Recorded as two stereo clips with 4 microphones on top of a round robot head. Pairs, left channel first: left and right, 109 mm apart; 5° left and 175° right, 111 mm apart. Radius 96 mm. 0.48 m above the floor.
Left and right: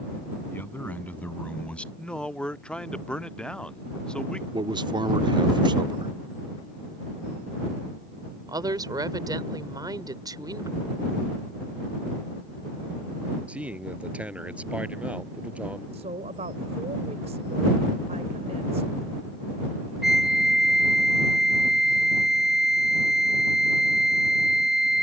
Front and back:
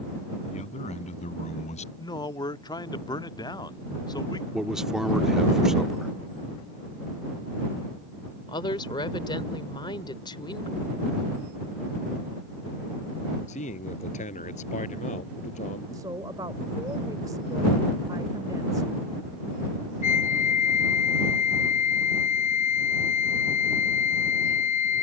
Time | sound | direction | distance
0.5 | a man speaking | 20° left | ?
2.0 | a man speaking | 15° left | ?
4.5 | a man speaking | 90° right | ?
8.5 | a woman speaking | 40° right | ?
13.5 | a man speaking | 10° right | ?
15.9 | a woman speaking | 110° right | ?
20.0 | a flute | 5° right | ?